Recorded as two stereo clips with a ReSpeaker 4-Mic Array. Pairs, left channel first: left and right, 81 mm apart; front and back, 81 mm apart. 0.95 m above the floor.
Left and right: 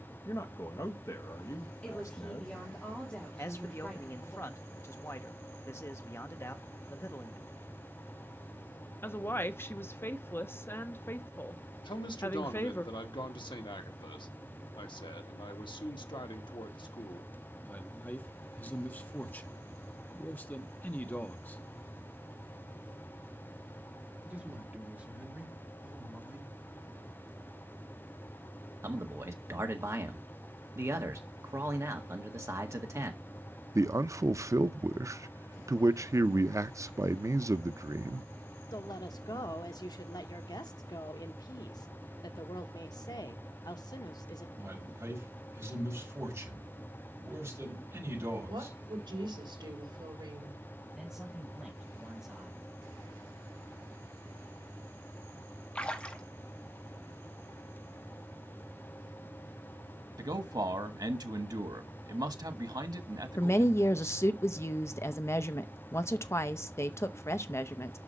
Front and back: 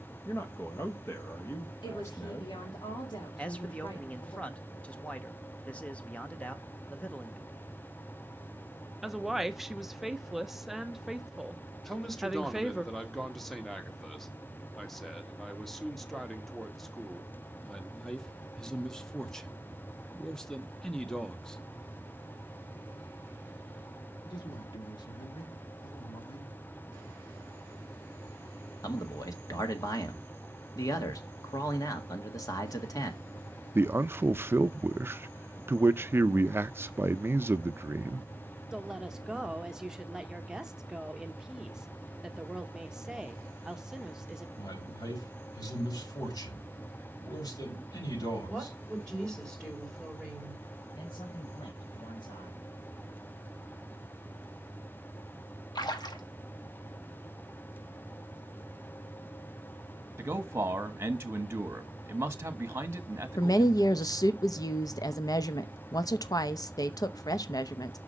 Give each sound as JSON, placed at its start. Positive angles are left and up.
{"t": 0.2, "sound": "a man speaking", "azimuth_deg": 50, "distance_m": 1.0}
{"t": 1.8, "sound": "a woman speaking", "azimuth_deg": 15, "distance_m": 2.0}
{"t": 3.4, "sound": "a man speaking", "azimuth_deg": 65, "distance_m": 0.8}
{"t": 9.0, "sound": "a woman speaking", "azimuth_deg": 95, "distance_m": 0.6}
{"t": 11.8, "sound": "a man speaking", "azimuth_deg": 90, "distance_m": 1.1}
{"t": 17.6, "sound": "a man speaking", "azimuth_deg": 70, "distance_m": 0.8}
{"t": 24.2, "sound": "a man speaking", "azimuth_deg": -20, "distance_m": 2.0}
{"t": 28.8, "sound": "a man speaking", "azimuth_deg": -40, "distance_m": 1.6}
{"t": 33.8, "sound": "a man speaking", "azimuth_deg": -125, "distance_m": 0.5}
{"t": 38.7, "sound": "a woman speaking", "azimuth_deg": 100, "distance_m": 1.0}
{"t": 44.6, "sound": "a man speaking", "azimuth_deg": -30, "distance_m": 5.5}
{"t": 48.5, "sound": "a woman speaking", "azimuth_deg": -80, "distance_m": 3.5}
{"t": 50.9, "sound": "a man speaking", "azimuth_deg": -10, "distance_m": 4.0}
{"t": 55.8, "sound": "a splash", "azimuth_deg": 15, "distance_m": 1.1}
{"t": 60.2, "sound": "a man speaking", "azimuth_deg": -120, "distance_m": 1.3}
{"t": 63.4, "sound": "a woman speaking", "azimuth_deg": 35, "distance_m": 0.7}